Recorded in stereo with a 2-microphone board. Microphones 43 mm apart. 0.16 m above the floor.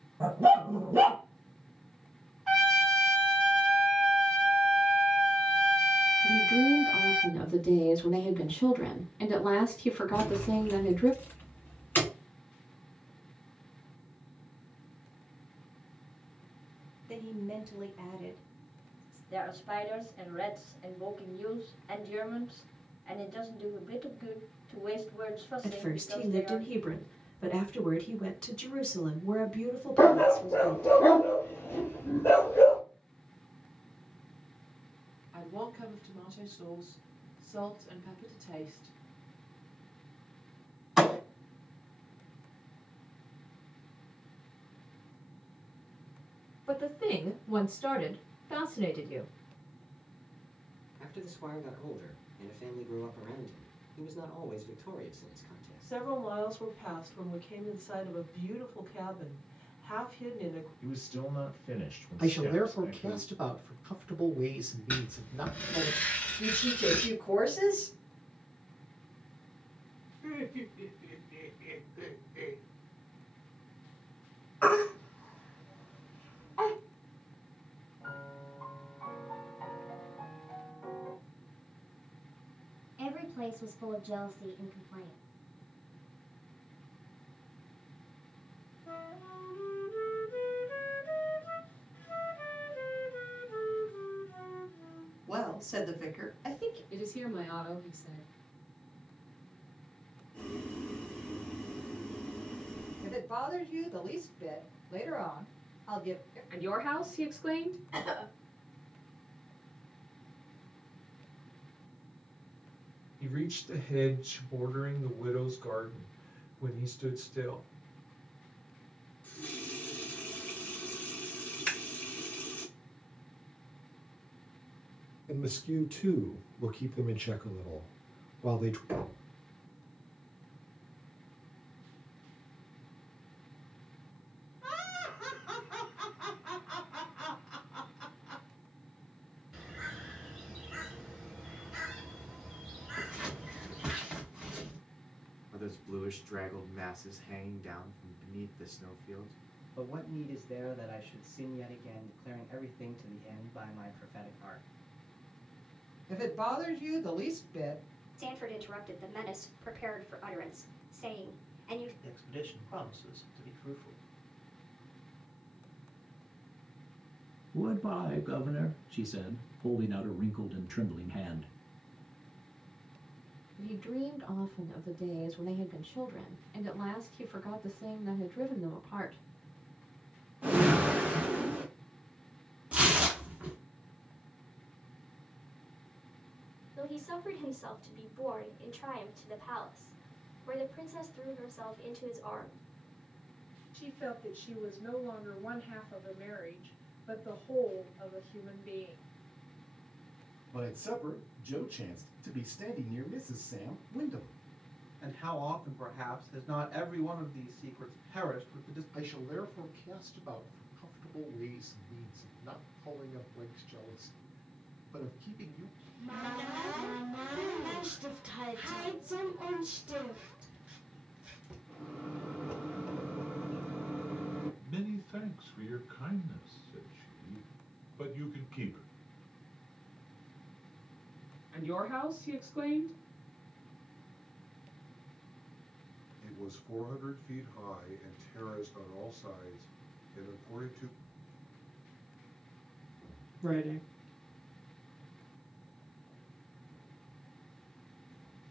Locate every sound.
0.2 s a dog barking: 70° right (ahead or behind), 1.4 m
2.5 s a trumpet: centre (ahead or behind), 1.2 m
6.2 s a woman speaking: 15° left (ahead or behind), 1.5 m
10.1 s keys jangling: 45° left (ahead or behind), 1.3 m
17.1 s a woman speaking: 15° right (ahead or behind), 1.4 m
19.3 s a woman speaking: centre (ahead or behind), 1.7 m
25.6 s a woman speaking: 20° left (ahead or behind), 1.1 m
30.0 s a dog barking: 70° left (ahead or behind), 0.8 m
35.3 s a woman speaking: 20° right (ahead or behind), 1.4 m
41.0 s a thud: centre (ahead or behind), 1.3 m
46.7 s a woman speaking: 15° left (ahead or behind), 1.0 m
51.0 s a man speaking: 5° right (ahead or behind), 1.8 m
55.9 s a woman speaking: 20° left (ahead or behind), 1.5 m
60.8 s a man speaking: 5° left (ahead or behind), 1.0 m
62.2 s a man speaking: 30° right (ahead or behind), 1.2 m
64.9 s writing: 35° left (ahead or behind), 0.6 m
66.4 s a woman speaking: 20° left (ahead or behind), 1.5 m
70.2 s laughter: 40° right (ahead or behind), 1.5 m
74.6 s a baby crying: 35° left (ahead or behind), 1.1 m
78.0 s a piano: 10° left (ahead or behind), 1.5 m
83.0 s a woman speaking: 40° right (ahead or behind), 2.0 m
88.9 s a flute: 40° left (ahead or behind), 0.5 m
95.3 s a woman speaking: 5° right (ahead or behind), 1.4 m
96.9 s a woman speaking: 20° left (ahead or behind), 1.7 m
100.3 s boiling: 20° left (ahead or behind), 1.2 m
103.0 s a woman speaking: 20° left (ahead or behind), 1.0 m
106.5 s a woman speaking: 15° right (ahead or behind), 1.4 m
107.9 s a cough: 35° right (ahead or behind), 1.9 m
113.2 s a man speaking: 5° right (ahead or behind), 1.5 m
119.2 s a running tap: 35° left (ahead or behind), 0.9 m
121.7 s scissors: 20° left (ahead or behind), 1.7 m
125.3 s a man speaking: 20° left (ahead or behind), 1.1 m
128.9 s knocking: 45° right (ahead or behind), 1.7 m
134.6 s laughter: 10° left (ahead or behind), 1.3 m
139.5 s a bird: 10° right (ahead or behind), 1.3 m
143.0 s scissors: 15° right (ahead or behind), 1.2 m
145.5 s a man speaking: 10° right (ahead or behind), 1.9 m
149.8 s a man speaking: centre (ahead or behind), 1.1 m
156.1 s a woman speaking: 5° right (ahead or behind), 1.1 m
158.2 s a woman speaking: 15° right (ahead or behind), 1.2 m
162.0 s a man speaking: 35° left (ahead or behind), 1.3 m
167.5 s a man speaking: 10° right (ahead or behind), 1.9 m
173.6 s a woman speaking: 5° left (ahead or behind), 1.1 m
180.4 s a whoosh: 35° right (ahead or behind), 1.1 m
182.7 s tearing paper: 30° right (ahead or behind), 0.9 m
186.8 s a woman speaking: centre (ahead or behind), 1.7 m
193.7 s a woman speaking: 25° left (ahead or behind), 1.3 m
200.5 s a man speaking: 40° right (ahead or behind), 1.5 m
205.0 s a man speaking: 10° right (ahead or behind), 1.4 m
208.9 s a man speaking: 35° right (ahead or behind), 2.0 m
215.8 s a cupboard door: 25° right (ahead or behind), 1.0 m
221.7 s a microwave: 25° right (ahead or behind), 1.1 m
224.6 s a man speaking: 10° right (ahead or behind), 1.1 m
231.5 s a woman speaking: 20° right (ahead or behind), 1.1 m
236.2 s a man speaking: 5° left (ahead or behind), 1.4 m
241.0 s writing: 15° right (ahead or behind), 0.8 m